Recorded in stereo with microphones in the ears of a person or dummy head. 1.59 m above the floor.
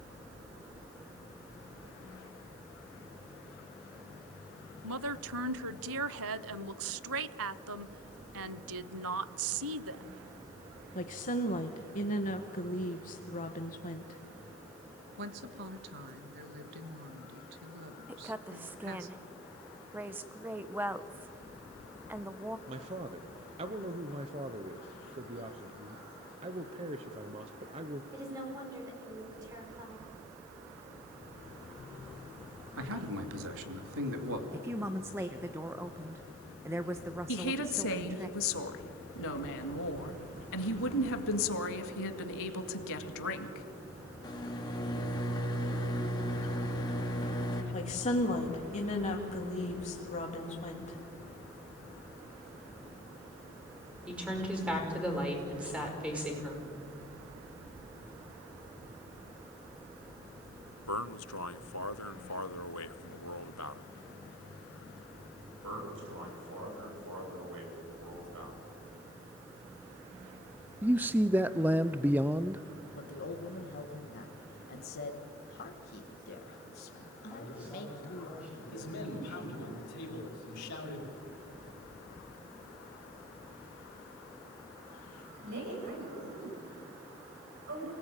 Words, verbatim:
Mother turned her dear head and looked straight at them and did not see them. Like sunlight in and out the leaves, the robins went. Once upon a time, there lived in Normandy two lovers. It cut the skin, As raised great wealth, and the warmth. My father. I will know who my father is, said the oxen queen. I will perish if I must, but I will. It is no wonder that you were terrified. I had in my possession a thing that was. A few moments later, the door opened, and there was the rustle. He hated saying he was sorry, no man more, and he wouldn't have been sorry if he had been able to get a drink. Like sunlight in and out the leaves, the robins went. He turned his back to the light and sat facing her. Burn was drawing farther and farther away from the world about him. Burn was drawing farther and farther away from the world about him. You see that land beyond? But the old woman held him down and said, "Hark ye, dear husband, I will make you." His men pounded on the tables and shouted, "Nay,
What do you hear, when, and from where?
4.8 s a woman speaking: 85° right, 0.8 m
10.9 s a woman speaking: 45° left (ahead or behind), 1.0 m
15.2 s a woman speaking: 65° right (ahead or behind), 1.6 m
18.1 s a woman speaking: 10° right (ahead or behind), 1.1 m
22.7 s a man speaking: 35° right (ahead or behind), 1.0 m
28.1 s a woman speaking: 20° right (ahead or behind), 5 m
32.8 s a man speaking: 80° right, 2.5 m
34.5 s a woman speaking: 15° right (ahead or behind), 1.0 m
37.3 s a woman speaking: 75° left (ahead or behind), 2.0 m
44.2 s a microwave: 25° left (ahead or behind), 2 m
47.7 s a woman speaking: 30° left (ahead or behind), 3 m
54.1 s a woman speaking: 5° right (ahead or behind), 5.5 m
60.9 s a man speaking: 75° left (ahead or behind), 0.8 m
65.6 s a man speaking: 70° right (ahead or behind), 6.5 m
70.8 s a man speaking: 10° right (ahead or behind), 0.6 m
72.9 s a man speaking: 50° left (ahead or behind), 1.8 m
77.3 s a man speaking: 10° right (ahead or behind), 9.5 m
78.7 s a man speaking: 55° left (ahead or behind), 5 m
85.4 s a woman speaking: 55° right (ahead or behind), 8 m